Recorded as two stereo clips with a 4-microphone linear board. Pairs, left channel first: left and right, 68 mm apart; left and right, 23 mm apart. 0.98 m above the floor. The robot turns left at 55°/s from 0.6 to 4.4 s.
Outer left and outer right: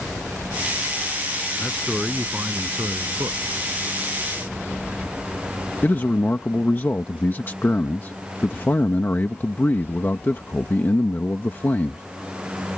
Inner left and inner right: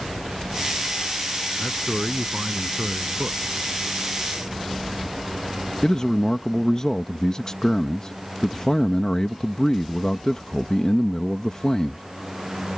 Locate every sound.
1.6 s a man speaking: 15° left; by 3.4 s 85° right
5.8 s a man speaking: 30° left (ahead or behind)